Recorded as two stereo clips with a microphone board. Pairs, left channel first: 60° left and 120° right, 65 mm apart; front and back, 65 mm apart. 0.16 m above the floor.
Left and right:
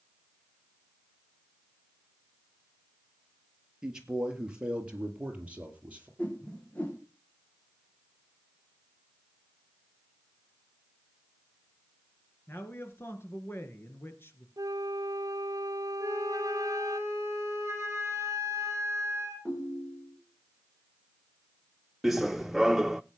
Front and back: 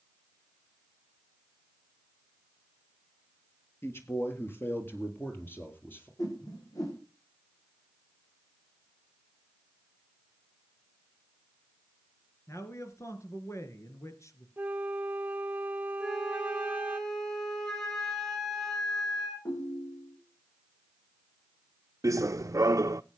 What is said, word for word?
Each boy who failed to report himself was fined. Now we have thought of a way in which we... Listen, random.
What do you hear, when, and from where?
3.8 s a man speaking: 45° right, 3 m; by 6.1 s 55° right, 4 m
6.2 s a whoosh: 5° right, 4.5 m
12.5 s a man speaking: 20° left, 2.5 m
14.6 s a flute: 120° right, 0.7 m
16.0 s a flute: 80° right, 5 m
19.4 s a ringtone: 35° right, 7 m
22.0 s running footsteps: 150° left, 0.7 m